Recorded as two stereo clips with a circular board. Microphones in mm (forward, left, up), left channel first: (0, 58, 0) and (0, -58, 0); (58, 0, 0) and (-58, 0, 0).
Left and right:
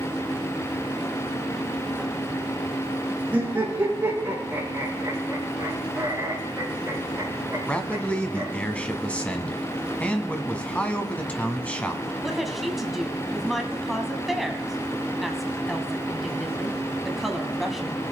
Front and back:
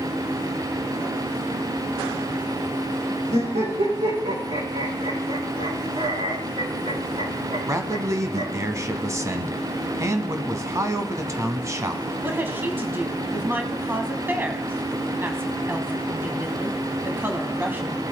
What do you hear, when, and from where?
3.3 s laughter: 160° right, 7 m
7.6 s a man speaking: 155° left, 1.1 m
12.2 s a woman speaking: 175° right, 1.0 m